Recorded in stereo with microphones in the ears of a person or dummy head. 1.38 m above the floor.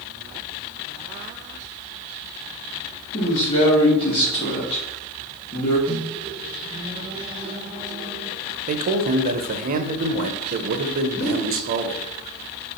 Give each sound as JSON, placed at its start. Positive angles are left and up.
{"t": 3.1, "sound": "a woman speaking", "side_deg": 30, "distance_m": 2.5}
{"t": 5.9, "sound": "a microwave", "side_deg": -30, "distance_m": 1.4}
{"t": 8.7, "sound": "a man speaking", "side_deg": -45, "distance_m": 0.8}
{"t": 11.2, "sound": "a whoosh", "side_deg": 35, "distance_m": 1.8}